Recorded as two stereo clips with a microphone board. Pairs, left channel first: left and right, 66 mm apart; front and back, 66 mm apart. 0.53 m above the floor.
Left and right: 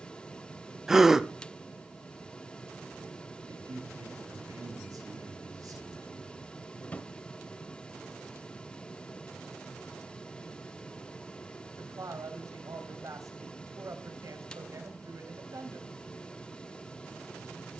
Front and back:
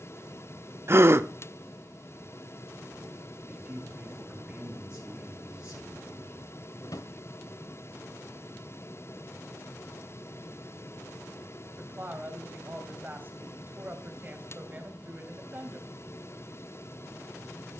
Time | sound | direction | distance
0.9 | a gasp | 170° right | 0.7 m
3.5 | a man speaking | 100° right | 6 m
6.8 | a drawer | 20° left | 1.3 m
11.8 | a woman speaking | 120° right | 3.5 m